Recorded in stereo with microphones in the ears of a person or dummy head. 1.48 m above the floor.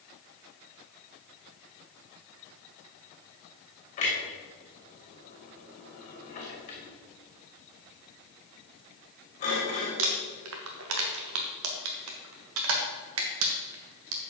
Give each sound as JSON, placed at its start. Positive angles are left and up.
{"t": 4.0, "sound": "a clunk", "side_deg": 40, "distance_m": 2.5}
{"t": 10.0, "sound": "crumpling", "side_deg": -75, "distance_m": 1.5}